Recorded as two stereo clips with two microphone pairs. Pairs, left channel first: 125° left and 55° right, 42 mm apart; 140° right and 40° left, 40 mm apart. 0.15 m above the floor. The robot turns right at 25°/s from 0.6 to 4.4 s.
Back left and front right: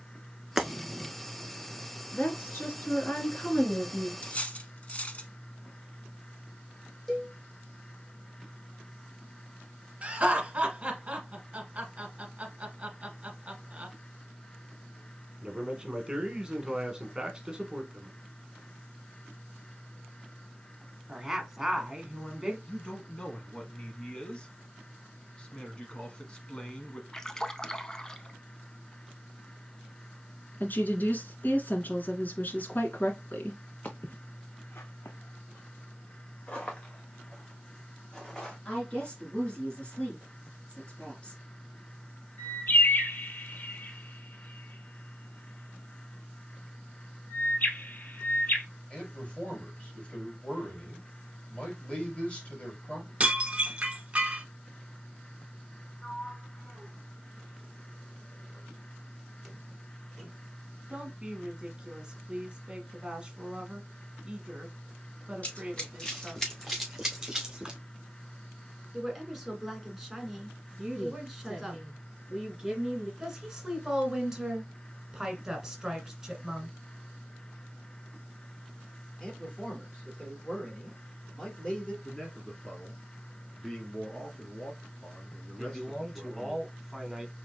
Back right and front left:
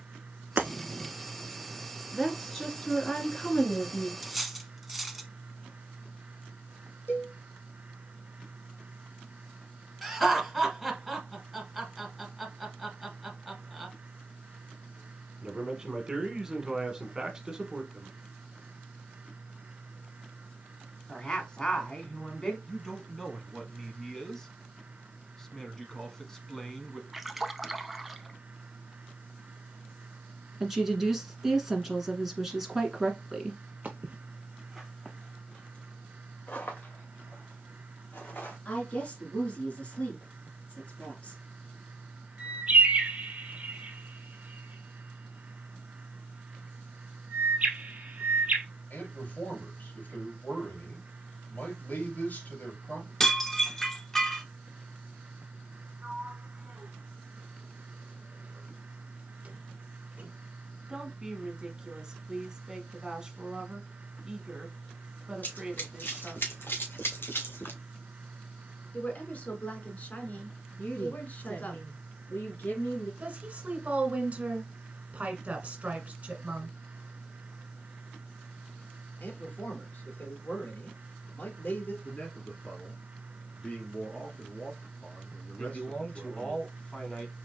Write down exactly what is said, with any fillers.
That's just where I'm coming with you. Never mention my theories until I have some facts to support them. Perhaps I know him big. You don't know at what need he is. Smerdyakov explained with... And she deduced the essentials of his wishes quite correctly. I guess the woozy is asleep, said Scraps. And reformers, if there were any, might lay this to their property. Don't be ridiculous, please, begged the bashful lover, eager, but afraid of his trust. They were ever so black and shiny. Beauty, they weren't shut up. Me. Will you give me leave? Does he sleep all winter? Piped up Striped Chipmunk. And reformers, if there were any, might lay this... The neck of the funnel being more often walked upon than the rest of the world. They belong to all finite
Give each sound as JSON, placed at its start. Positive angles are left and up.
{"t": 0.6, "sound": "breaking glass", "azimuth_deg": 25, "distance_m": 0.6}
{"t": 2.1, "sound": "a woman speaking", "azimuth_deg": 125, "distance_m": 1.7}
{"t": 4.2, "sound": "cutlery clinking", "azimuth_deg": 120, "distance_m": 0.7}
{"t": 7.1, "sound": "a cowbell", "azimuth_deg": -150, "distance_m": 2.0}
{"t": 10.0, "sound": "laughter", "azimuth_deg": -50, "distance_m": 1.2}
{"t": 15.4, "sound": "a man speaking", "azimuth_deg": -10, "distance_m": 1.1}
{"t": 21.1, "sound": "a woman speaking", "azimuth_deg": -135, "distance_m": 1.1}
{"t": 22.7, "sound": "a man speaking", "azimuth_deg": 155, "distance_m": 1.2}
{"t": 27.1, "sound": "a splash", "azimuth_deg": 110, "distance_m": 0.5}
{"t": 30.6, "sound": "a woman speaking", "azimuth_deg": 120, "distance_m": 1.5}
{"t": 33.8, "sound": "footsteps", "azimuth_deg": 80, "distance_m": 1.1}
{"t": 38.6, "sound": "a woman speaking", "azimuth_deg": 175, "distance_m": 2.5}
{"t": 42.4, "sound": "a bird", "azimuth_deg": 85, "distance_m": 2.0}
{"t": 48.9, "sound": "a man speaking", "azimuth_deg": 180, "distance_m": 3.5}
{"t": 53.2, "sound": "dishes clattering", "azimuth_deg": -75, "distance_m": 0.9}
{"t": 56.0, "sound": "a sliding door", "azimuth_deg": 45, "distance_m": 1.5}
{"t": 60.9, "sound": "a woman speaking", "azimuth_deg": -10, "distance_m": 1.4}
{"t": 65.4, "sound": "running footsteps", "azimuth_deg": 180, "distance_m": 1.8}
{"t": 68.9, "sound": "a woman speaking", "azimuth_deg": -145, "distance_m": 1.6}
{"t": 70.8, "sound": "a woman speaking", "azimuth_deg": -135, "distance_m": 2.5}
{"t": 73.2, "sound": "a woman speaking", "azimuth_deg": 20, "distance_m": 1.7}
{"t": 79.2, "sound": "a man speaking", "azimuth_deg": -165, "distance_m": 3.0}
{"t": 82.0, "sound": "a man speaking", "azimuth_deg": -160, "distance_m": 1.7}
{"t": 85.6, "sound": "a man speaking", "azimuth_deg": -145, "distance_m": 1.8}